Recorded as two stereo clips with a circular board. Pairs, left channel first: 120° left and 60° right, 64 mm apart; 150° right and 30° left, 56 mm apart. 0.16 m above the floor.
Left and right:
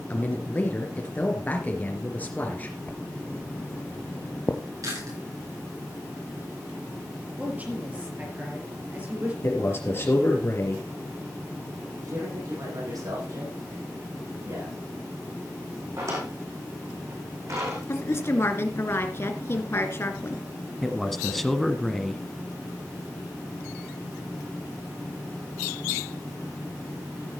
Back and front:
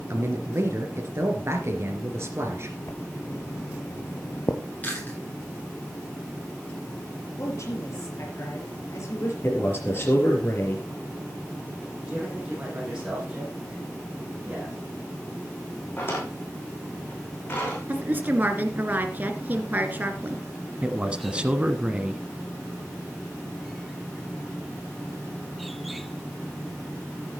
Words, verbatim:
A minute later, it fell back again with a splash. Oh, genius, I cried, as he wished. It was the silver gray. Do you ever think you might write yourself, Jim? Yeah. Has Mister Marvin arrived yet? He inquired sharply. It was the silver gray.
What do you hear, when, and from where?
0.1 s a man speaking: 60° left, 2.5 m
2.9 s writing: 175° right, 1.2 m
4.8 s chewing: 90° right, 6.5 m
7.4 s a man speaking: 125° right, 4 m
9.4 s a man speaking: 170° left, 4 m
12.0 s a man speaking: 45° right, 7.5 m
16.0 s a drawer: 95° right, 4.5 m
17.9 s a woman speaking: 80° left, 1.9 m
20.8 s a man speaking: 35° left, 1.0 m